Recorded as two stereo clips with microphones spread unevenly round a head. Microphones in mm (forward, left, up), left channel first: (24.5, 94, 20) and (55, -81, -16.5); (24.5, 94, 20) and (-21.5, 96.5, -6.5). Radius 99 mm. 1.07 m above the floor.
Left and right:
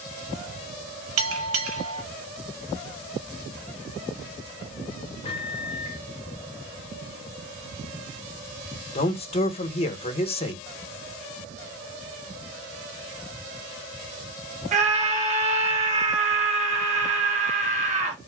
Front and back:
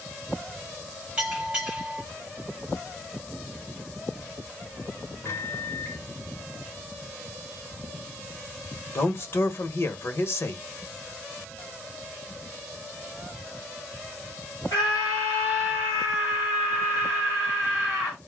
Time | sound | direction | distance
1.2 | a bell | 100° right | 1.2 m
5.2 | a microwave | 35° left | 1.1 m
8.9 | a man speaking | 40° left | 1.1 m
14.7 | a scream | 50° right | 1.2 m